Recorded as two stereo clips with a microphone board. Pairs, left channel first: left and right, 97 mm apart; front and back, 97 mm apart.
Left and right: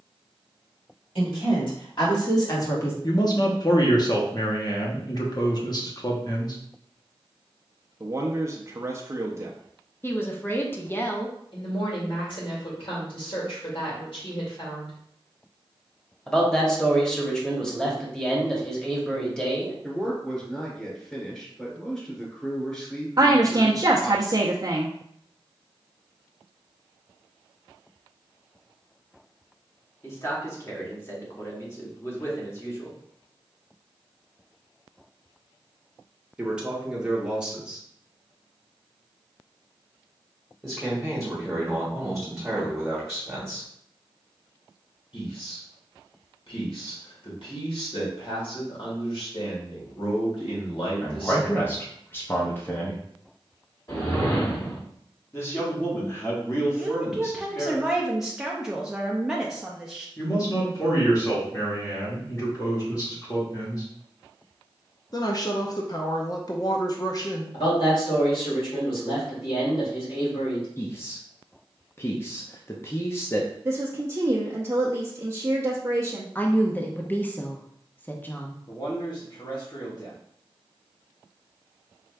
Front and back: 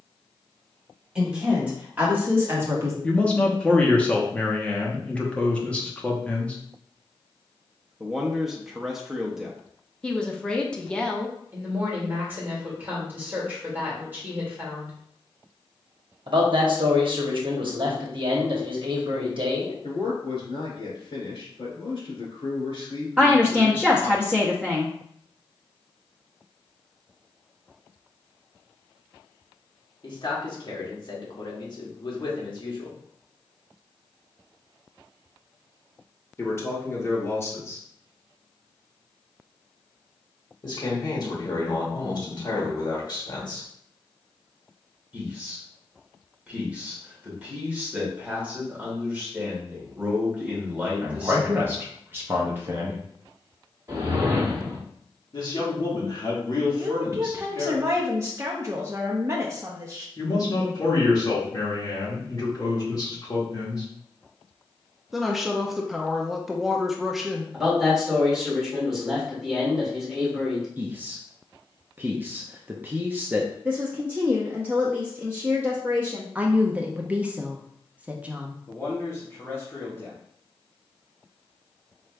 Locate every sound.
1.1 s a woman speaking: 100° left, 2.5 m; by 2.9 s 140° left, 1.2 m
3.0 s a man speaking: 70° left, 0.9 m
8.0 s a man speaking: 100° right, 0.6 m
10.0 s a woman speaking: 65° left, 0.6 m
11.5 s a woman speaking: 110° left, 2.0 m
16.3 s a man speaking: 175° left, 1.1 m
19.8 s a man speaking: 10° left, 2.5 m
23.2 s a woman speaking: 105° right, 0.6 m
30.0 s a man speaking: 30° left, 1.5 m
36.4 s a man speaking: 20° right, 1.0 m
40.6 s a man speaking: straight ahead, 1.3 m
45.1 s a man speaking: 105° left, 2 m
51.0 s a man speaking: 135° left, 0.7 m
53.9 s a whoosh: 130° left, 2.0 m
55.3 s a man speaking: 35° left, 1.6 m
56.7 s a woman speaking: 170° right, 0.5 m
60.2 s a man speaking: 45° left, 1.8 m
65.1 s a woman speaking: 90° left, 0.6 m
67.5 s a man speaking: 95° left, 2.5 m
70.8 s a man speaking: 125° left, 0.5 m
73.7 s a woman speaking: 125° right, 0.7 m
76.3 s a woman speaking: 130° left, 0.5 m
78.7 s a man speaking: 55° left, 1.1 m